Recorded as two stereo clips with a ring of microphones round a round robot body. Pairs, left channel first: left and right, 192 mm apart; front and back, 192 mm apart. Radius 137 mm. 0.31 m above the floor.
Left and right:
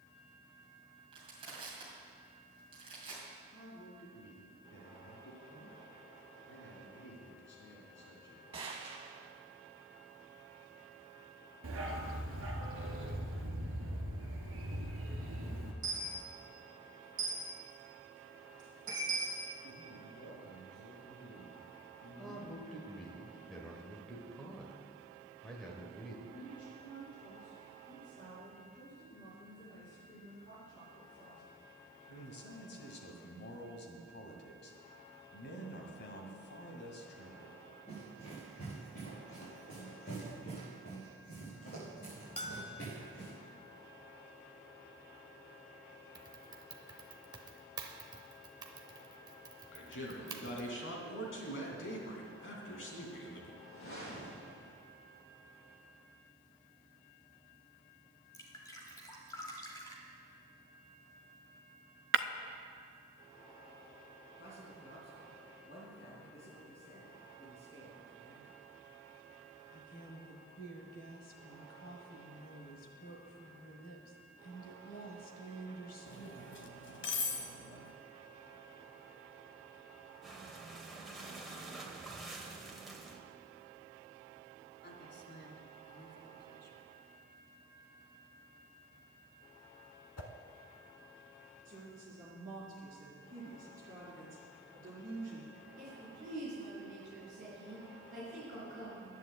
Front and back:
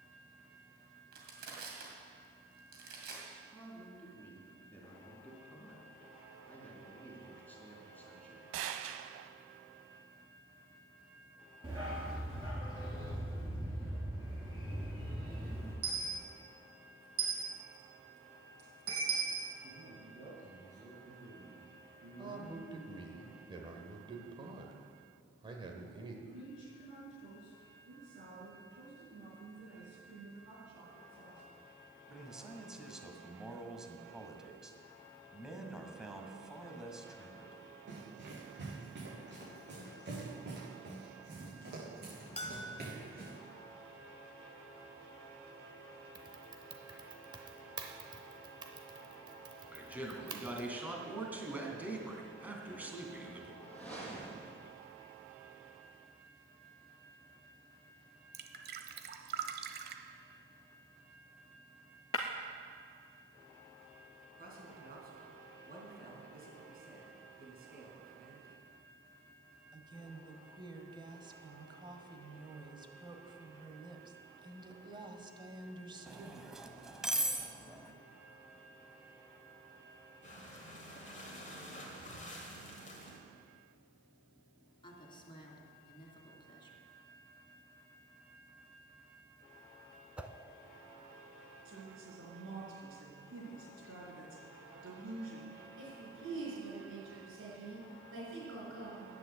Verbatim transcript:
How would we? There are no good comment. I can't believe it's near century. Half degree, then I was big pie. I hadn't any. Reach lunch toast, fruit salad, and toasted muffins and ice cream and hot chocolate sauce. In the sciences of morals and politics, men are found far less trained. I generally got a shot or two at daybreak after sleeping in the pool. Crossing the Penobscot, one fell visibly set in the scale of humanity. Again the queer gasping, coughing noise broke from her lips, and at last I understood. Smiled ineffable pleasure. So this is a monstrous and hideous extravagance, a delusion. If you please, your Major, said he, I think I'll come.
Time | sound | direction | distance
1.1 | crushing | 155° right | 2.5 m
3.5 | a man speaking | 80° left | 4 m
8.5 | a gunshot | 160° right | 0.6 m
11.6 | a dog barking | 105° right | 1.8 m
15.8 | a dropped coin | 155° right | 3 m
19.6 | a man speaking | 130° left | 3.5 m
22.2 | a man speaking | 175° left | 1.4 m
26.2 | a woman speaking | 170° left | 6 m
32.1 | a man speaking | 95° left | 2 m
37.9 | running footsteps | 160° left | 6 m
42.4 | a bell | 45° left | 1.5 m
46.1 | typing on a keyboard | 135° right | 0.8 m
49.7 | a man speaking | 100° left | 3 m
53.6 | a whoosh | 85° left | 4 m
58.3 | dripping | 160° left | 1.0 m
62.1 | breaking glass | 70° right | 0.5 m
64.4 | a man speaking | 145° left | 4 m
69.7 | a woman speaking | 120° left | 1.6 m
76.1 | cutlery clinking | 95° left | 1.2 m
80.2 | breathing | straight ahead | 1.8 m
84.8 | a woman speaking | 65° left | 3 m
90.2 | a whoosh | 95° left | 0.9 m
91.7 | a woman speaking | 150° right | 3.5 m
95.8 | a woman speaking | 150° right | 5 m